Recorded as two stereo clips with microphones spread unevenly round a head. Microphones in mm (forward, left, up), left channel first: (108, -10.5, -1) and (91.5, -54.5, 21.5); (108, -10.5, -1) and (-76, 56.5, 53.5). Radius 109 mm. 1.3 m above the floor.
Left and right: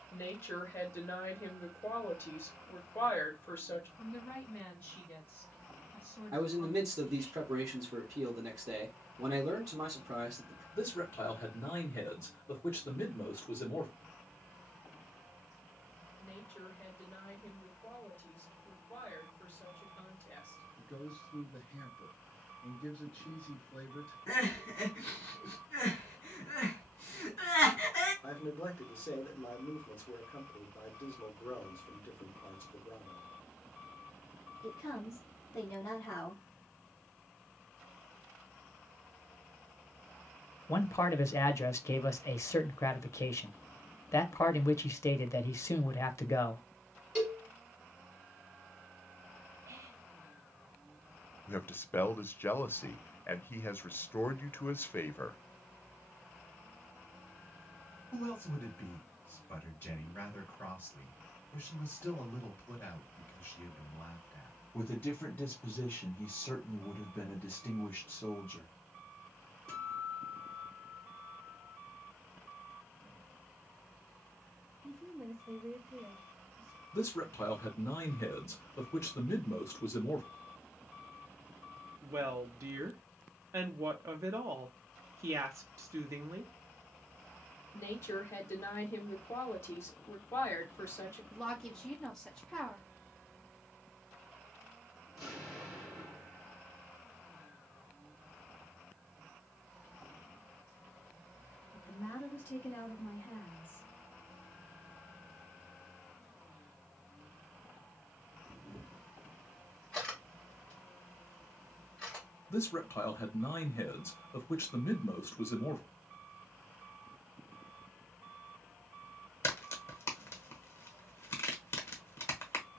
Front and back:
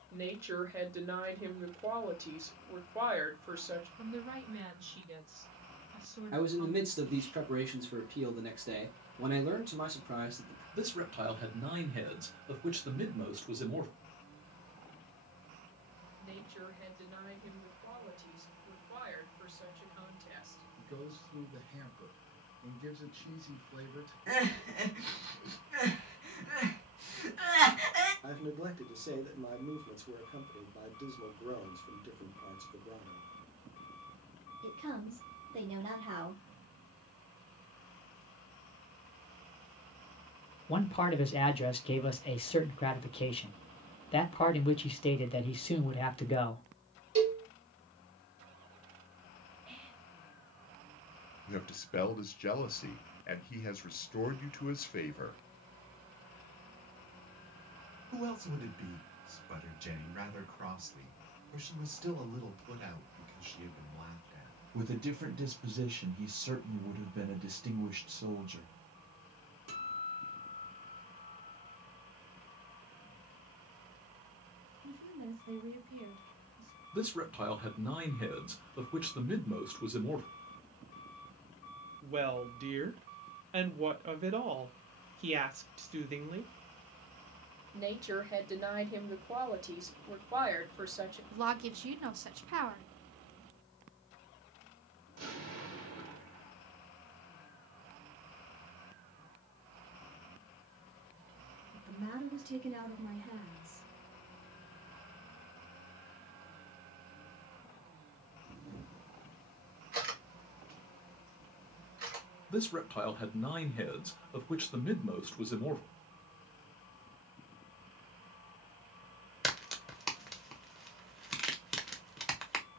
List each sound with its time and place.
0.1 s a woman speaking: 80° left, 1.2 m
4.0 s a woman speaking: 130° left, 1.4 m
6.3 s a man speaking: 145° right, 0.8 m
10.7 s a man speaking: 105° left, 1.3 m
16.2 s a woman speaking: 130° left, 1.9 m
20.8 s a man speaking: 145° left, 1.9 m
24.3 s crying: 120° left, 2 m
28.2 s a man speaking: 95° left, 1.4 m
34.6 s a woman speaking: 95° left, 0.8 m
40.7 s a man speaking: 45° left, 0.7 m
47.1 s a cowbell: 150° right, 1.3 m
49.7 s whispering: 95° right, 0.7 m
51.5 s a man speaking: 25° left, 0.5 m
58.1 s a man speaking: 135° left, 1.9 m
64.7 s a man speaking: 115° left, 0.9 m
69.7 s a guitar: 155° left, 1.5 m
74.8 s a woman speaking: 160° left, 0.9 m
76.9 s a man speaking: 75° left, 0.8 m
82.0 s a woman speaking: 140° right, 0.5 m
87.7 s a woman speaking: 85° left, 0.9 m
91.3 s a woman speaking: 145° left, 0.5 m
95.1 s an explosion: 170° right, 1.6 m
101.7 s a woman speaking: 115° left, 1.8 m
108.5 s a camera shutter: 170° left, 1.2 m
112.5 s a man speaking: 60° left, 0.9 m
119.4 s a crack: 65° left, 0.9 m